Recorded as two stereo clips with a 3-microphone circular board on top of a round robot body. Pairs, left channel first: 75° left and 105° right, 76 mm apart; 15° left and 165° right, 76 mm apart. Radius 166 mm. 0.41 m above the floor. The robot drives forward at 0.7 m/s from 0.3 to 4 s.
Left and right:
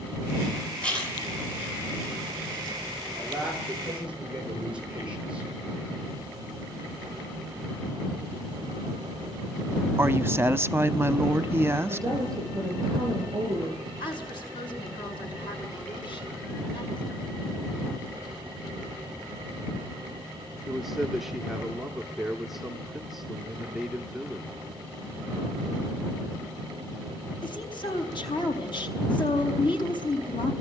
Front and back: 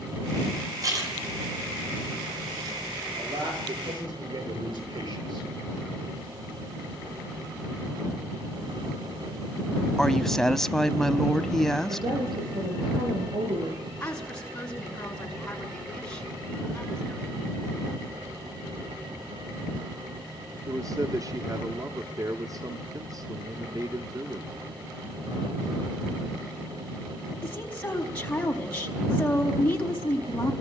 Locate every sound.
0.8 s a splash: 155° left, 5.5 m; by 3.1 s 160° left, 7 m
3.2 s a man speaking: straight behind, 8.5 m
10.0 s a woman speaking: 65° right, 0.8 m
11.9 s a woman speaking: 150° right, 9.5 m
14.0 s a woman speaking: 95° left, 6.5 m
20.7 s a man speaking: 170° left, 1.3 m
27.4 s a woman speaking: 90° left, 5 m